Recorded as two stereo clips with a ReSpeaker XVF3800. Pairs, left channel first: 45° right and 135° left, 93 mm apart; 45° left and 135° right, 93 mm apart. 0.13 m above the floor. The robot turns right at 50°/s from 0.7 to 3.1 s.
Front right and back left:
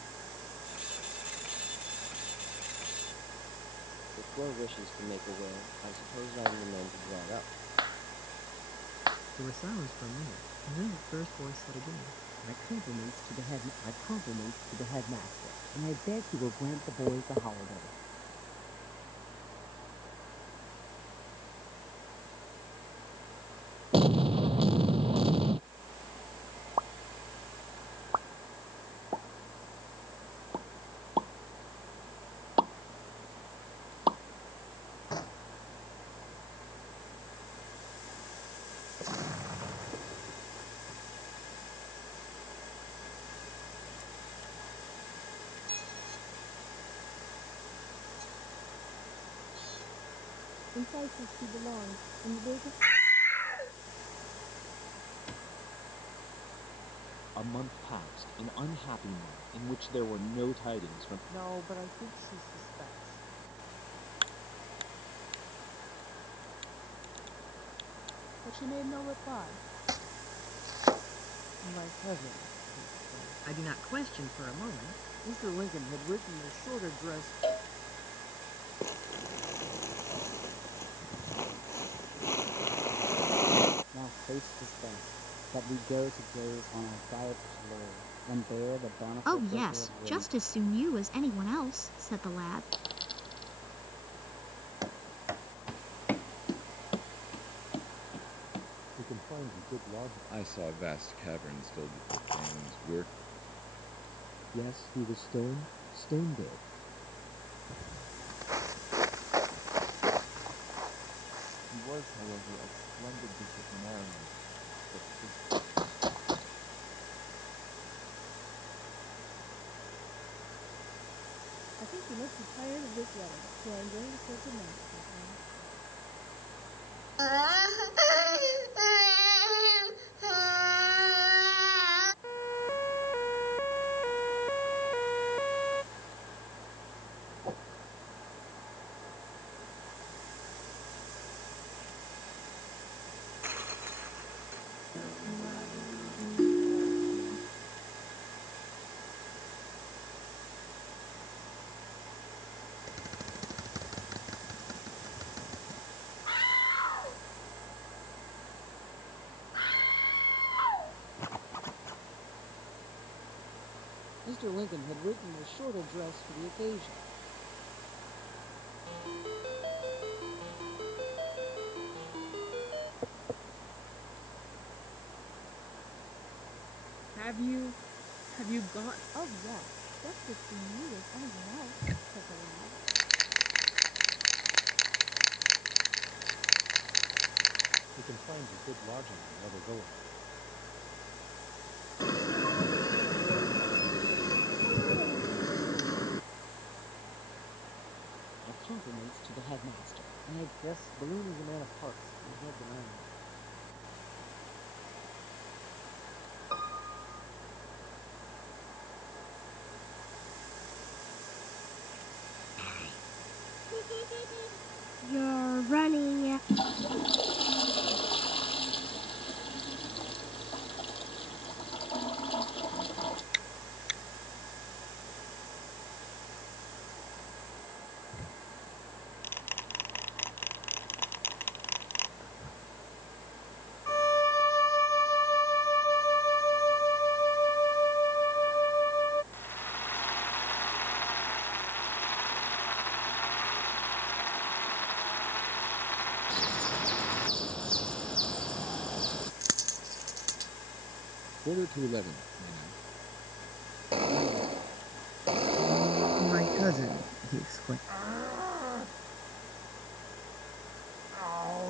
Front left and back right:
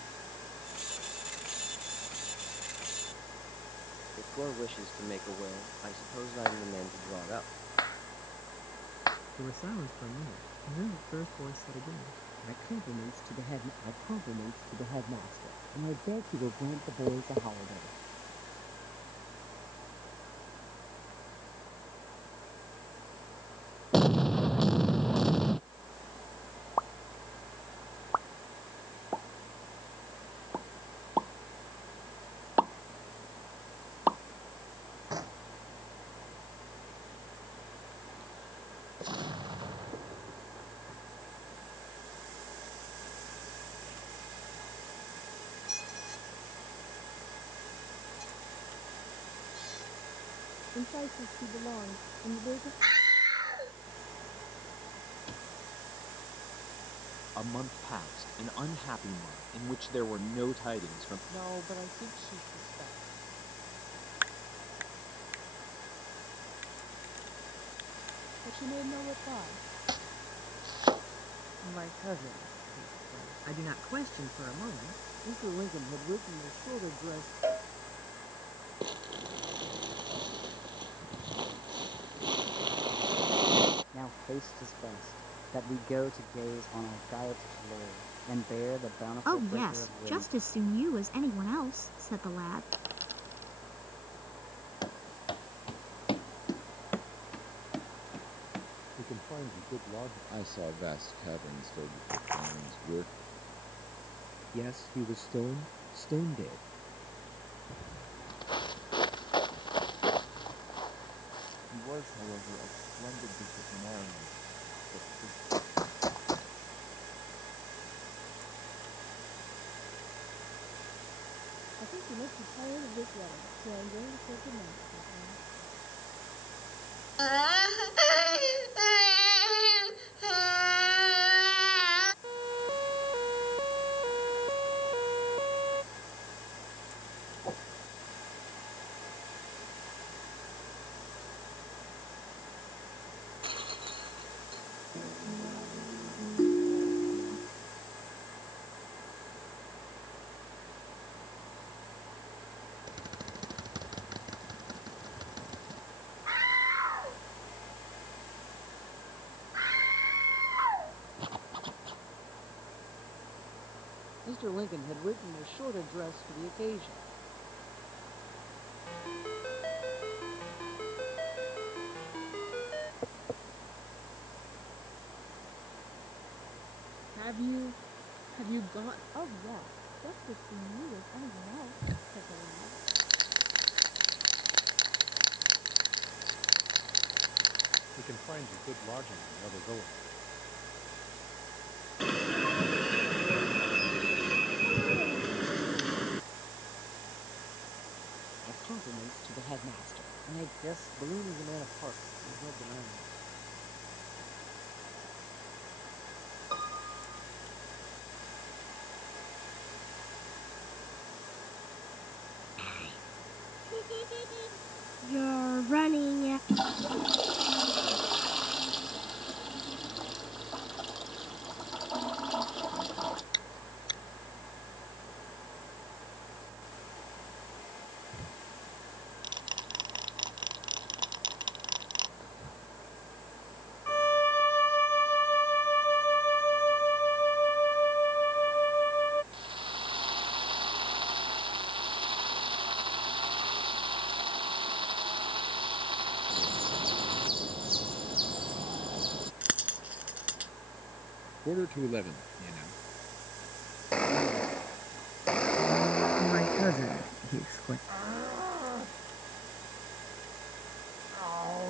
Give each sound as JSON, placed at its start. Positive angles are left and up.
{"t": 4.2, "sound": "a man speaking", "azimuth_deg": 130}
{"t": 6.5, "sound": "a clap", "azimuth_deg": 90}
{"t": 9.4, "sound": "a man speaking", "azimuth_deg": 25}
{"t": 12.4, "sound": "a woman speaking", "azimuth_deg": 90}
{"t": 13.8, "sound": "a woman speaking", "azimuth_deg": -115}
{"t": 17.1, "sound": "tapping", "azimuth_deg": -155}
{"t": 23.9, "sound": "an explosion", "azimuth_deg": 130}
{"t": 26.8, "sound": "a pop", "azimuth_deg": 110}
{"t": 29.1, "sound": "a pop", "azimuth_deg": 160}
{"t": 35.1, "sound": "knocking", "azimuth_deg": -90}
{"t": 39.0, "sound": "an explosion", "azimuth_deg": -170}
{"t": 45.7, "sound": "a squeak", "azimuth_deg": 140}
{"t": 50.8, "sound": "a woman speaking", "azimuth_deg": 100}
{"t": 52.8, "sound": "a scream", "azimuth_deg": -105}
{"t": 55.3, "sound": "a cupboard door", "azimuth_deg": -125}
{"t": 57.4, "sound": "a man speaking", "azimuth_deg": -40}
{"t": 61.3, "sound": "a woman speaking", "azimuth_deg": -165}
{"t": 64.2, "sound": "a crack", "azimuth_deg": 160}
{"t": 68.5, "sound": "a woman speaking", "azimuth_deg": -125}
{"t": 69.9, "sound": "chopping", "azimuth_deg": -175}
{"t": 71.6, "sound": "a man speaking", "azimuth_deg": -70}
{"t": 73.5, "sound": "a man speaking", "azimuth_deg": -120}
{"t": 75.2, "sound": "a man speaking", "azimuth_deg": -135}
{"t": 77.4, "sound": "a cowbell", "azimuth_deg": -75}
{"t": 78.8, "sound": "crumpling", "azimuth_deg": -105}
{"t": 83.9, "sound": "a man speaking", "azimuth_deg": 125}
{"t": 89.2, "sound": "a woman speaking", "azimuth_deg": -150}
{"t": 92.7, "sound": "a dropped coin", "azimuth_deg": -70}
{"t": 94.8, "sound": "running footsteps", "azimuth_deg": 85}
{"t": 99.0, "sound": "a man speaking", "azimuth_deg": 105}
{"t": 100.3, "sound": "a man speaking", "azimuth_deg": -150}
{"t": 102.1, "sound": "a splash", "azimuth_deg": -65}
{"t": 104.5, "sound": "a man speaking", "azimuth_deg": -45}
{"t": 107.7, "sound": "footsteps", "azimuth_deg": 80}
{"t": 111.7, "sound": "a man speaking", "azimuth_deg": 180}
{"t": 115.5, "sound": "running footsteps", "azimuth_deg": 95}
{"t": 121.8, "sound": "a woman speaking", "azimuth_deg": -155}
{"t": 127.2, "sound": "a baby crying", "azimuth_deg": 115}
{"t": 132.2, "sound": "a siren", "azimuth_deg": -105}
{"t": 137.4, "sound": "a whoosh", "azimuth_deg": 100}
{"t": 143.4, "sound": "a rattle", "azimuth_deg": -160}
{"t": 144.9, "sound": "a guitar", "azimuth_deg": -125}
{"t": 146.4, "sound": "a ringtone", "azimuth_deg": 35}
{"t": 152.9, "sound": "typing on a keyboard", "azimuth_deg": -175}
{"t": 156.3, "sound": "a scream", "azimuth_deg": -85}
{"t": 161.2, "sound": "a zipper", "azimuth_deg": -110}
{"t": 164.3, "sound": "a man speaking", "azimuth_deg": 150}
{"t": 168.9, "sound": "a ringtone", "azimuth_deg": 120}
{"t": 173.0, "sound": "tapping", "azimuth_deg": 100}
{"t": 177.2, "sound": "a woman speaking", "azimuth_deg": -115}
{"t": 179.1, "sound": "a woman speaking", "azimuth_deg": -170}
{"t": 181.8, "sound": "ticking", "azimuth_deg": -130}
{"t": 188.0, "sound": "a man speaking", "azimuth_deg": 120}
{"t": 192.0, "sound": "an alarm", "azimuth_deg": -40}
{"t": 198.4, "sound": "a woman speaking", "azimuth_deg": -35}
{"t": 200.6, "sound": "a man speaking", "azimuth_deg": -85}
{"t": 206.5, "sound": "a piano", "azimuth_deg": -175}
{"t": 212.6, "sound": "a child speaking", "azimuth_deg": -15}
{"t": 216.5, "sound": "a toilet flushing", "azimuth_deg": -50}
{"t": 223.3, "sound": "chewing", "azimuth_deg": 55}
{"t": 228.1, "sound": "ticking", "azimuth_deg": -110}
{"t": 232.2, "sound": "whispering", "azimuth_deg": -160}
{"t": 233.9, "sound": "a violin", "azimuth_deg": -5}
{"t": 239.3, "sound": "a drill", "azimuth_deg": -115}
{"t": 246.3, "sound": "a bird", "azimuth_deg": -125}
{"t": 249.4, "sound": "a dropped coin", "azimuth_deg": 155}
{"t": 251.4, "sound": "a man speaking", "azimuth_deg": 155}
{"t": 253.9, "sound": "a blender", "azimuth_deg": 125}
{"t": 256.2, "sound": "a man speaking", "azimuth_deg": 100}
{"t": 257.9, "sound": "a shout", "azimuth_deg": -175}